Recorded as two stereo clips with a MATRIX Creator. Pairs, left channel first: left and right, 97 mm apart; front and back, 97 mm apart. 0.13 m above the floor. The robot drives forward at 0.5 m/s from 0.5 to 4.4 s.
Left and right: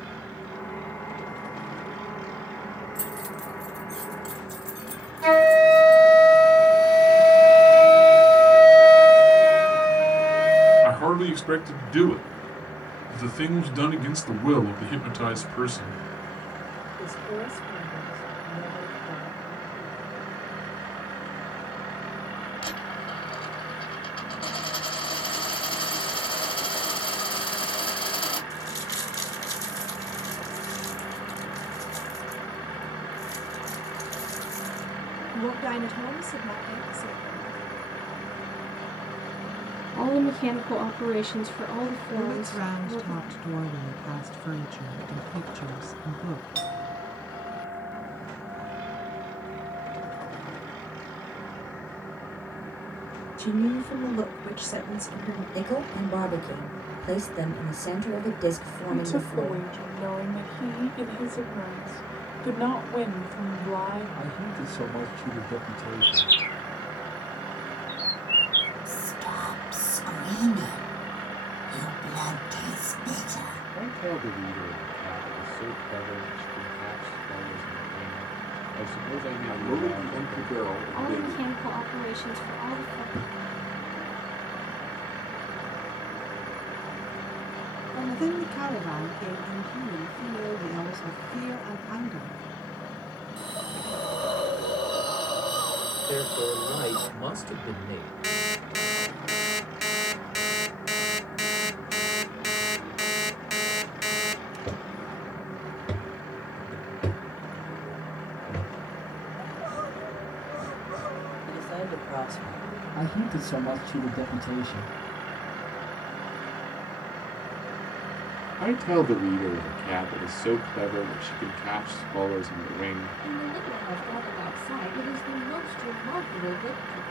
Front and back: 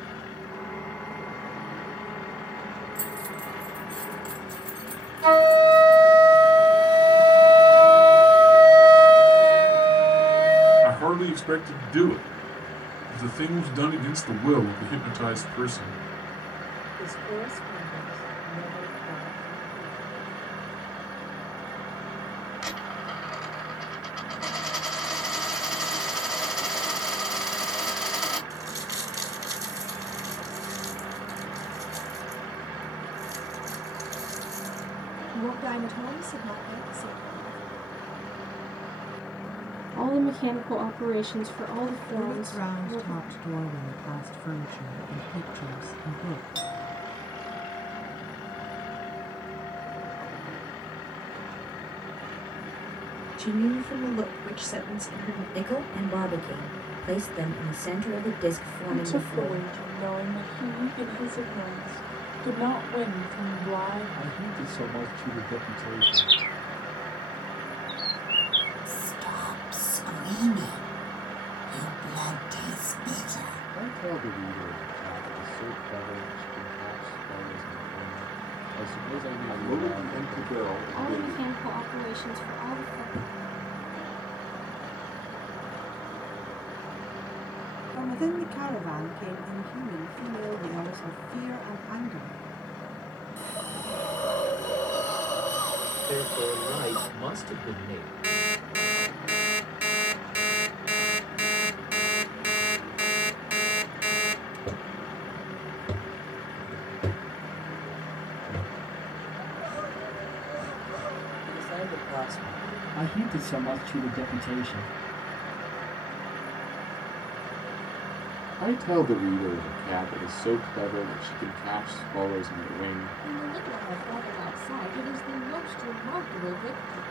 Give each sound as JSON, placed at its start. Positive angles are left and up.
{"t": 3.0, "sound": "keys jangling", "azimuth_deg": 175, "distance_m": 2.0}
{"t": 5.2, "sound": "a flute", "azimuth_deg": 180, "distance_m": 1.2}
{"t": 10.8, "sound": "a man speaking", "azimuth_deg": 170, "distance_m": 1.9}
{"t": 17.0, "sound": "a woman speaking", "azimuth_deg": 135, "distance_m": 2.0}
{"t": 22.6, "sound": "a dropped coin", "azimuth_deg": 100, "distance_m": 1.1}
{"t": 28.5, "sound": "crumpling", "azimuth_deg": 140, "distance_m": 2.0}
{"t": 35.3, "sound": "a woman speaking", "azimuth_deg": 180, "distance_m": 2.0}
{"t": 40.0, "sound": "a woman speaking", "azimuth_deg": -175, "distance_m": 3.0}
{"t": 42.2, "sound": "a woman speaking", "azimuth_deg": -10, "distance_m": 1.1}
{"t": 46.5, "sound": "a clink", "azimuth_deg": 170, "distance_m": 2.5}
{"t": 53.4, "sound": "a woman speaking", "azimuth_deg": 115, "distance_m": 1.5}
{"t": 55.5, "sound": "a woman speaking", "azimuth_deg": 120, "distance_m": 2.0}
{"t": 58.9, "sound": "a woman speaking", "azimuth_deg": 175, "distance_m": 4.0}
{"t": 64.2, "sound": "a man speaking", "azimuth_deg": 175, "distance_m": 3.5}
{"t": 66.0, "sound": "a bird", "azimuth_deg": 150, "distance_m": 1.6}
{"t": 68.8, "sound": "whispering", "azimuth_deg": 175, "distance_m": 4.0}
{"t": 73.8, "sound": "a man speaking", "azimuth_deg": -165, "distance_m": 2.5}
{"t": 79.5, "sound": "a man speaking", "azimuth_deg": -165, "distance_m": 4.0}
{"t": 80.9, "sound": "a woman speaking", "azimuth_deg": 180, "distance_m": 4.0}
{"t": 83.1, "sound": "an explosion", "azimuth_deg": -175, "distance_m": 3.5}
{"t": 87.9, "sound": "a woman speaking", "azimuth_deg": -170, "distance_m": 1.4}
{"t": 93.4, "sound": "a hiss", "azimuth_deg": 65, "distance_m": 0.7}
{"t": 96.1, "sound": "a man speaking", "azimuth_deg": 145, "distance_m": 2.0}
{"t": 98.2, "sound": "an alarm clock", "azimuth_deg": -175, "distance_m": 0.7}
{"t": 104.7, "sound": "footsteps", "azimuth_deg": -170, "distance_m": 0.8}
{"t": 109.4, "sound": "crying", "azimuth_deg": 170, "distance_m": 3.5}
{"t": 111.5, "sound": "a man speaking", "azimuth_deg": 170, "distance_m": 2.5}
{"t": 113.0, "sound": "a man speaking", "azimuth_deg": 85, "distance_m": 2.0}
{"t": 118.6, "sound": "a man speaking", "azimuth_deg": 180, "distance_m": 2.5}
{"t": 123.2, "sound": "a woman speaking", "azimuth_deg": 165, "distance_m": 3.0}